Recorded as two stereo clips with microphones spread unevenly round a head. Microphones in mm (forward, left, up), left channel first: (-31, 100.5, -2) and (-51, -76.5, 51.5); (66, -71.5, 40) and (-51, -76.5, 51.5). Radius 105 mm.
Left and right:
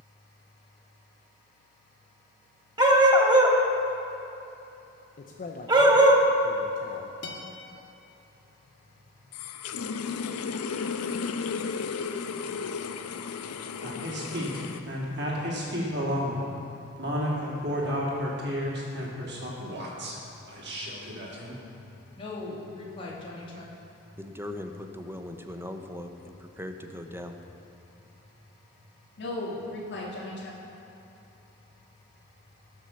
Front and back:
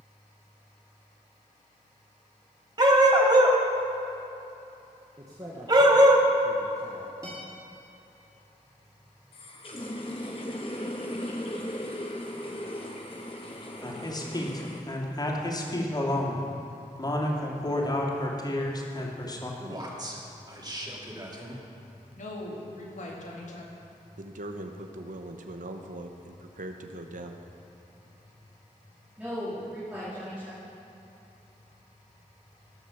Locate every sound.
2.8 s a dog barking: 140° right, 1.4 m
5.2 s a man speaking: 115° left, 1.0 m
7.2 s a guitar: 110° left, 1.7 m
9.3 s a running tap: 70° left, 0.6 m
13.8 s a man speaking: 55° right, 2.5 m
19.6 s a man speaking: 120° right, 3 m
22.2 s a woman speaking: 20° left, 2.5 m
24.2 s a man speaking: 175° right, 1.0 m
29.2 s a woman speaking: 100° left, 2.5 m